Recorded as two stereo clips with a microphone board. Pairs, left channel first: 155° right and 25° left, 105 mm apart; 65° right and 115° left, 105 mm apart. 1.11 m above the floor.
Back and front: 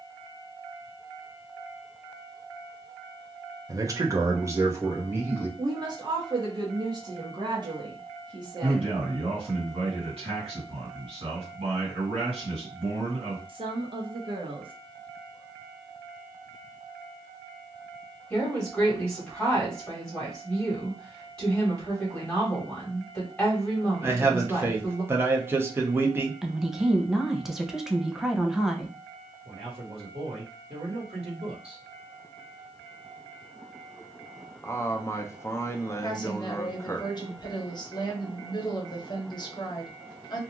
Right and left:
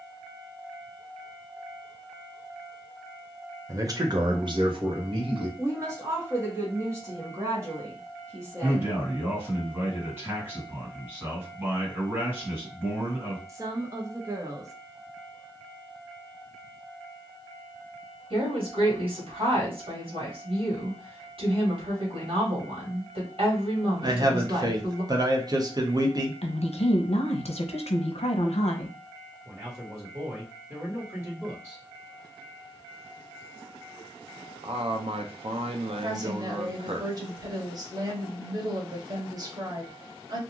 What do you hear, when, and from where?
3.7 s a man speaking: 65° left, 0.6 m; by 5.5 s 85° left, 1.3 m
5.6 s a woman speaking: 55° left, 1.0 m
8.6 s a man speaking: 50° left, 1.7 m
13.5 s a woman speaking: 55° left, 0.9 m
18.3 s a woman speaking: 120° left, 1.4 m
24.0 s a man speaking: 80° left, 0.7 m
26.4 s a woman speaking: 65° right, 0.6 m
29.4 s a man speaking: 45° left, 1.3 m
34.6 s a man speaking: 135° left, 0.5 m
36.0 s a woman speaking: 160° left, 0.9 m